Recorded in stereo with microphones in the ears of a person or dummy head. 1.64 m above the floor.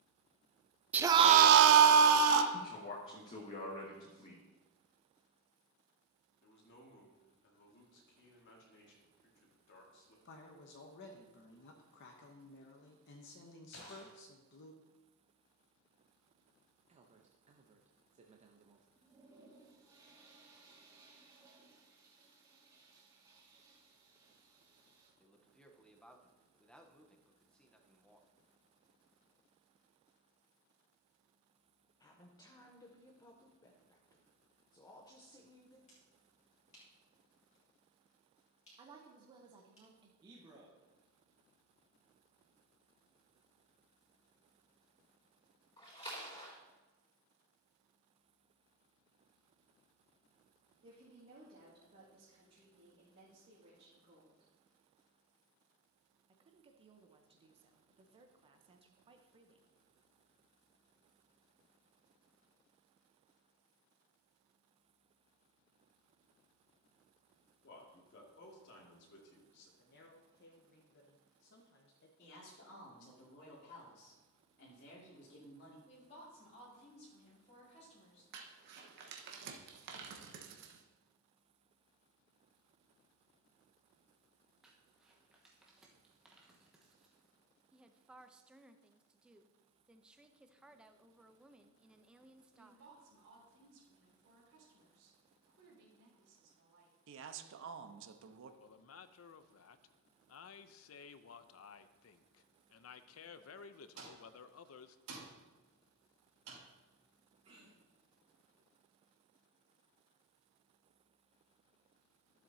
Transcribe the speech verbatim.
We shall watch until we are ready to flee. There was no moon, and Lelouch's keen imagination pictured the dark slip. Fire was already burning up, crackling merrily, and sending spurts of blue. Albert, Albert, said Madame de Montfort. They looked fearfully about them. Without moving, who could see nothing more. Haven't time to be a public benefactor, so I'll just sing you the... I like him as well as I can like him. Ebro. There can be no doubt about this country being immensely rich in gold. I couldn't get the older ones to do so, but the third class answered quite freely. What, you've got both diamonds with you, sir? A narrow pale green ribbon, sometimes it... He asked for alms at the royal palace, and there he was given money. We've bought some odd things from him for our customers. He had far sterner things to do than shriek his heart out over a woman in an alien stock. We bought some odd things from him for our customers. Queer big necklaces and the like. He asked alms at the royal... For the matter of that, I say what I think, and I care very little whether others...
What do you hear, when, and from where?
0.9 s a scream: 5° right (ahead or behind), 0.7 m; by 2.4 s 85° right, 1.0 m
2.5 s a man speaking: 35° left (ahead or behind), 1.6 m
6.4 s a man speaking: 60° left (ahead or behind), 1.8 m
10.2 s a man speaking: 60° left (ahead or behind), 0.9 m
13.7 s a gunshot: 70° left (ahead or behind), 4 m
16.9 s a man speaking: 40° right (ahead or behind), 0.7 m
18.9 s a toilet flushing: 15° right (ahead or behind), 1.8 m
25.2 s a man speaking: centre (ahead or behind), 0.9 m
32.0 s a woman speaking: 20° left (ahead or behind), 0.6 m
35.9 s a finger snap: 35° left (ahead or behind), 2 m
38.8 s a woman speaking: 25° right (ahead or behind), 0.6 m
40.2 s a man speaking: 20° right (ahead or behind), 1.1 m
45.8 s a splash: 25° left (ahead or behind), 3.5 m
50.8 s a woman speaking: 50° right (ahead or behind), 2 m
56.3 s a woman speaking: 30° right (ahead or behind), 0.8 m
67.6 s a man speaking: 65° left (ahead or behind), 2 m
69.8 s a man speaking: 55° left (ahead or behind), 1.0 m
72.2 s a man speaking: 65° left (ahead or behind), 2.5 m
75.9 s a woman speaking: 40° left (ahead or behind), 4.5 m
78.3 s crumpling: 60° right (ahead or behind), 1.2 m
84.6 s crumpling: centre (ahead or behind), 1.1 m
87.7 s a woman speaking: 10° right (ahead or behind), 0.6 m
92.5 s a woman speaking: 60° right (ahead or behind), 3.5 m
97.1 s a man speaking: 75° right (ahead or behind), 1.0 m
98.6 s a man speaking: 80° left, 0.6 m
104.0 s an alarm clock: 65° right (ahead or behind), 3.5 m
107.5 s throat clearing: 35° right (ahead or behind), 2.5 m